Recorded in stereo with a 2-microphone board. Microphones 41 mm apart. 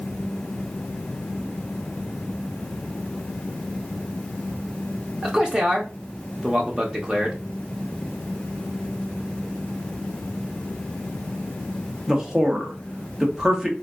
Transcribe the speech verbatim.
Of course they are, the Wobblebug declared. The horror, the perfect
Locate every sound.
5.2 s a man speaking: 15° right (ahead or behind), 0.5 m
12.1 s a man speaking: 10° right (ahead or behind), 0.8 m